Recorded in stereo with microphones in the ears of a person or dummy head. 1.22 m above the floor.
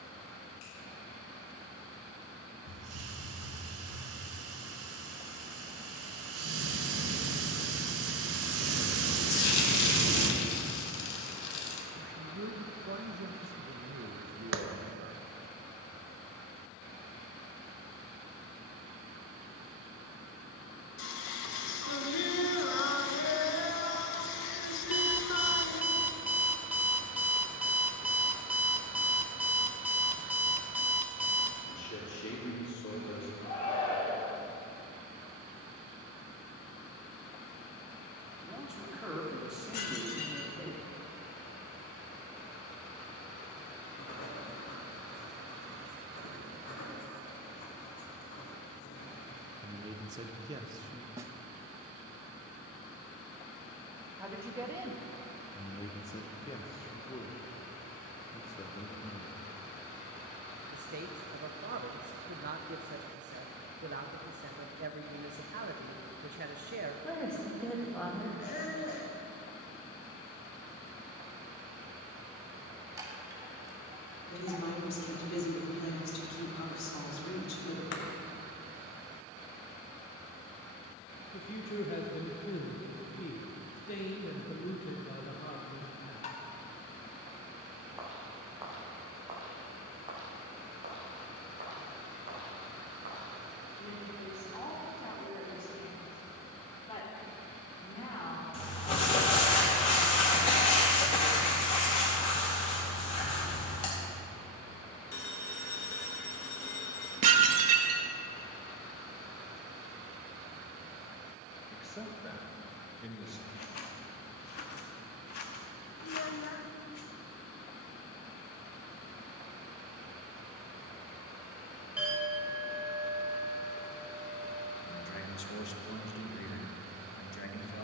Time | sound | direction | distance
0.6 | a finger snap | 40° left (ahead or behind) | 5 m
2.7 | a hiss | 75° right (ahead or behind) | 1.1 m
9.3 | frying | 65° left (ahead or behind) | 1.8 m
11.9 | a man speaking | 50° right (ahead or behind) | 0.6 m
14.5 | a clap | 70° right (ahead or behind) | 0.7 m
21.0 | singing | 70° left (ahead or behind) | 0.8 m
24.8 | an alarm clock | 5° right (ahead or behind) | 0.7 m
31.6 | a man speaking | 60° left (ahead or behind) | 3 m
33.4 | a shout | 45° left (ahead or behind) | 4.5 m
38.4 | a man speaking | 5° right (ahead or behind) | 2 m
39.7 | dishes clattering | 45° left (ahead or behind) | 1.5 m
44.0 | writing | 55° left (ahead or behind) | 2.5 m
49.6 | a man speaking | 25° right (ahead or behind) | 0.9 m
51.2 | a snare drum | 15° right (ahead or behind) | 0.5 m
54.2 | a woman speaking | 10° right (ahead or behind) | 1.4 m
55.5 | a man speaking | 20° left (ahead or behind) | 1.0 m
60.7 | a man speaking | 45° right (ahead or behind) | 0.7 m
67.0 | a woman speaking | 5° left (ahead or behind) | 1.7 m
68.4 | a squeak | 50° left (ahead or behind) | 1.5 m
73.0 | a chime | 15° right (ahead or behind) | 1.5 m
74.3 | a woman speaking | 60° left (ahead or behind) | 2.5 m
77.9 | chopping | 55° left (ahead or behind) | 1.4 m
81.3 | a man speaking | 35° left (ahead or behind) | 0.9 m
86.2 | tapping | 40° left (ahead or behind) | 0.9 m
88.0 | footsteps | 15° right (ahead or behind) | 4.5 m
93.8 | a woman speaking | 25° left (ahead or behind) | 2.5 m
98.5 | crumpling | 25° left (ahead or behind) | 2 m
105.1 | a phone ringing | 10° left (ahead or behind) | 2.0 m
107.2 | dishes clattering | 45° right (ahead or behind) | 0.7 m
111.7 | a man speaking | centre (ahead or behind) | 1.6 m
113.5 | scissors | 50° left (ahead or behind) | 0.9 m
116.0 | a child speaking | 50° left (ahead or behind) | 0.7 m
122.0 | a clink | 5° right (ahead or behind) | 4 m
124.8 | a man speaking | 65° left (ahead or behind) | 1.3 m